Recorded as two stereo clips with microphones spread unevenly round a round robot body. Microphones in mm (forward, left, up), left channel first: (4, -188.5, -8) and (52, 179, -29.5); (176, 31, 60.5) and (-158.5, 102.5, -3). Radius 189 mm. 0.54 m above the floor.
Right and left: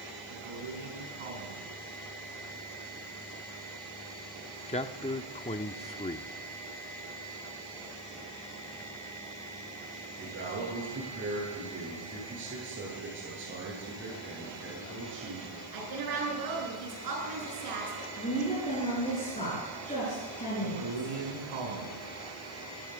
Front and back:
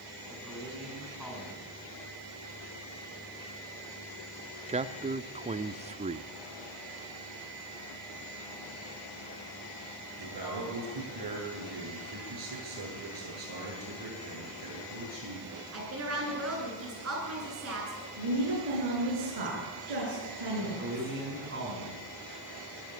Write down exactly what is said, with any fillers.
Chapter twenty-three. The ballot was prepared and the fifty-six subjects that started to their hand and to achieve. I've been around the world and faced all kinds of stats. We have been on this spot just ten minutes.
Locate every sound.
0.3 s a man speaking: 80° left, 6.5 m
4.7 s a man speaking: 165° right, 0.8 m
10.2 s a man speaking: 145° left, 10 m
15.7 s a woman speaking: 120° left, 8.5 m
18.2 s a woman speaking: 170° right, 7.5 m
20.6 s a man speaking: 110° left, 7 m